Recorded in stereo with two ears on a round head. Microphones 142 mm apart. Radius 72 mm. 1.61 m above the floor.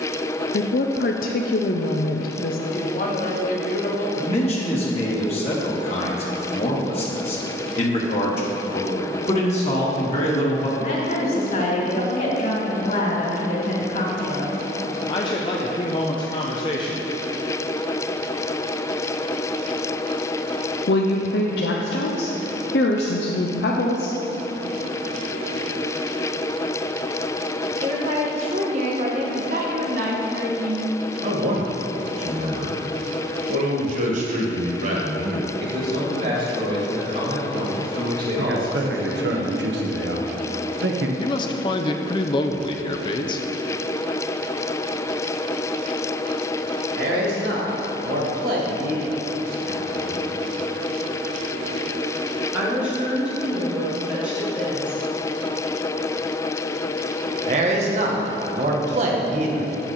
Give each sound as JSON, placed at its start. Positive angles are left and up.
{"t": 0.5, "sound": "a woman speaking", "side_deg": 60, "distance_m": 0.5}
{"t": 2.7, "sound": "a woman speaking", "side_deg": 55, "distance_m": 1.4}
{"t": 4.2, "sound": "a man speaking", "side_deg": 45, "distance_m": 1.3}
{"t": 9.3, "sound": "a man speaking", "side_deg": 45, "distance_m": 1.5}
{"t": 10.8, "sound": "a woman speaking", "side_deg": 50, "distance_m": 2.5}
{"t": 15.1, "sound": "a man speaking", "side_deg": 30, "distance_m": 0.6}
{"t": 20.9, "sound": "a woman speaking", "side_deg": 80, "distance_m": 0.7}
{"t": 27.8, "sound": "a woman speaking", "side_deg": -45, "distance_m": 1.4}
{"t": 29.3, "sound": "a woman speaking", "side_deg": -60, "distance_m": 0.9}
{"t": 31.2, "sound": "a man speaking", "side_deg": -50, "distance_m": 1.8}
{"t": 35.6, "sound": "a man speaking", "side_deg": -55, "distance_m": 3.0}
{"t": 38.4, "sound": "a man speaking", "side_deg": -85, "distance_m": 1.0}
{"t": 41.2, "sound": "a man speaking", "side_deg": 30, "distance_m": 0.5}
{"t": 47.0, "sound": "a man speaking", "side_deg": -70, "distance_m": 2.5}
{"t": 52.5, "sound": "a woman speaking", "side_deg": -5, "distance_m": 3.0}
{"t": 57.5, "sound": "a man speaking", "side_deg": -45, "distance_m": 1.3}